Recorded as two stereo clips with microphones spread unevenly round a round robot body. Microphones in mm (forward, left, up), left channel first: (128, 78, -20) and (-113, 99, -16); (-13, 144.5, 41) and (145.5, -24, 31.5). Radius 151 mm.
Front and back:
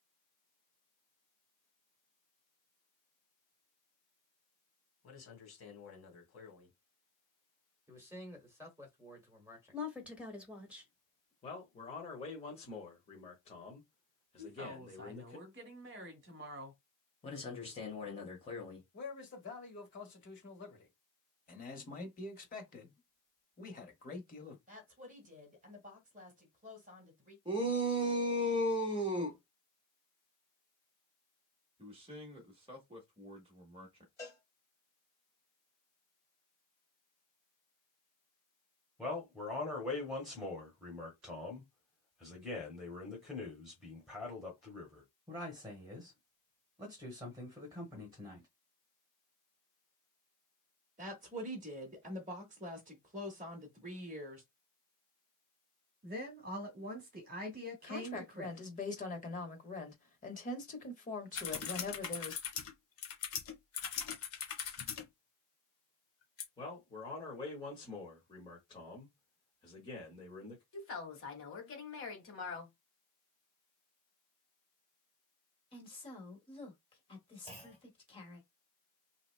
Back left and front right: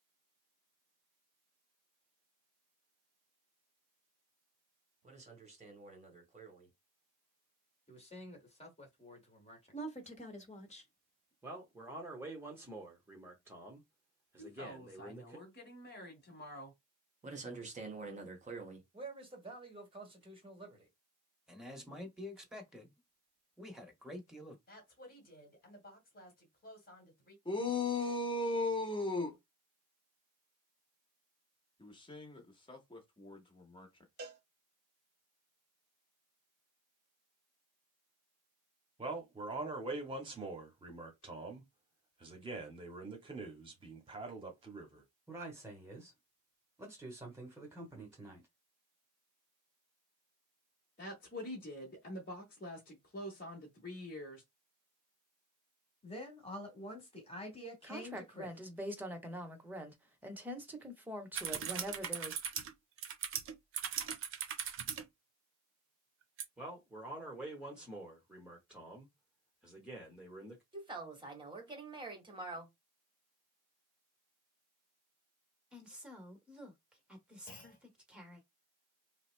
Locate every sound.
5.0 s a man speaking: 5° left, 1.8 m
7.9 s a man speaking: 105° left, 1.5 m
9.7 s a woman speaking: 90° left, 1.2 m
11.4 s a man speaking: 15° left, 1.0 m
14.4 s a woman speaking: 165° left, 1.2 m
17.2 s a man speaking: 50° right, 1.1 m
18.9 s a man speaking: 10° left, 1.6 m
21.5 s a man speaking: 40° left, 1.2 m
24.7 s a woman speaking: 140° left, 1.7 m
27.4 s a shout: 155° left, 0.9 m
31.8 s a man speaking: 160° left, 0.8 m
34.2 s a cowbell: 80° right, 0.7 m
39.0 s a man speaking: 95° right, 0.9 m
45.3 s a man speaking: 115° right, 1.1 m
51.0 s a woman speaking: 140° left, 1.0 m
56.0 s a woman speaking: 175° right, 1.2 m
57.8 s a woman speaking: 30° left, 1.0 m
61.3 s typing on a keyboard: 35° right, 0.6 m
66.6 s a man speaking: 30° left, 1.2 m
70.7 s a woman speaking: 20° left, 1.7 m
75.7 s a woman speaking: 30° left, 1.5 m
77.5 s a clunk: 125° left, 1.4 m